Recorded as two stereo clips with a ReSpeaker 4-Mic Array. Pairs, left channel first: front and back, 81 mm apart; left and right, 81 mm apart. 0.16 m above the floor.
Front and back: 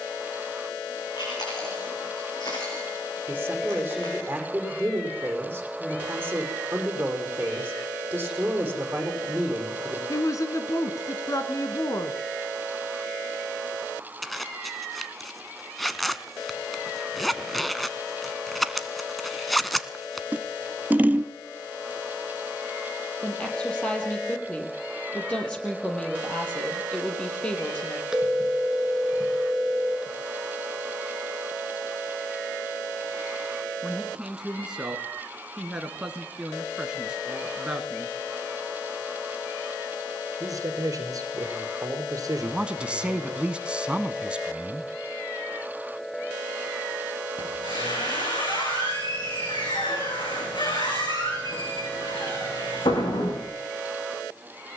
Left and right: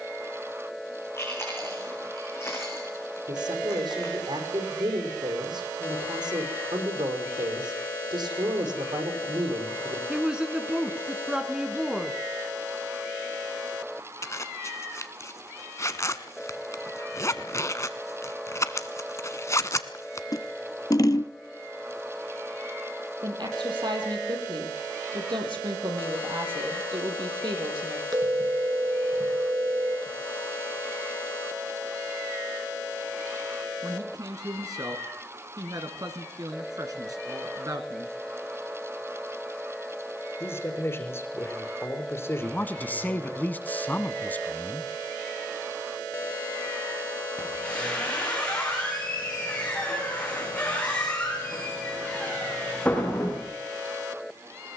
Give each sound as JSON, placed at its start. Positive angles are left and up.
{"t": 1.2, "sound": "chewing", "azimuth_deg": 30, "distance_m": 6.0}
{"t": 3.3, "sound": "a man speaking", "azimuth_deg": -110, "distance_m": 6.0}
{"t": 10.1, "sound": "a woman speaking", "azimuth_deg": -15, "distance_m": 2.0}
{"t": 14.2, "sound": "a zipper", "azimuth_deg": 90, "distance_m": 1.0}
{"t": 20.3, "sound": "scissors", "azimuth_deg": 115, "distance_m": 0.7}
{"t": 23.2, "sound": "a woman speaking", "azimuth_deg": -75, "distance_m": 5.0}
{"t": 28.1, "sound": "a phone ringing", "azimuth_deg": -100, "distance_m": 1.9}
{"t": 33.8, "sound": "a man speaking", "azimuth_deg": -105, "distance_m": 1.5}
{"t": 40.4, "sound": "a man speaking", "azimuth_deg": 145, "distance_m": 3.0}
{"t": 42.4, "sound": "a woman speaking", "azimuth_deg": 125, "distance_m": 1.3}
{"t": 47.4, "sound": "a squeak", "azimuth_deg": 15, "distance_m": 8.5}